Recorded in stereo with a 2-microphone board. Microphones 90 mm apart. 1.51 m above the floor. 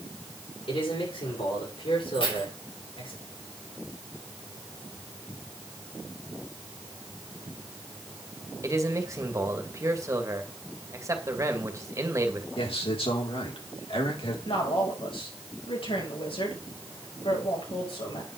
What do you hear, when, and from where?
0.7 s a man speaking: 85° left, 7 m; by 3.1 s 80° left, 6.5 m
2.1 s keys jangling: 80° left, 6.5 m
8.6 s a man speaking: 35° right (ahead or behind), 2.5 m
12.6 s a man speaking: 85° left, 4 m
14.4 s a woman speaking: 80° left, 7 m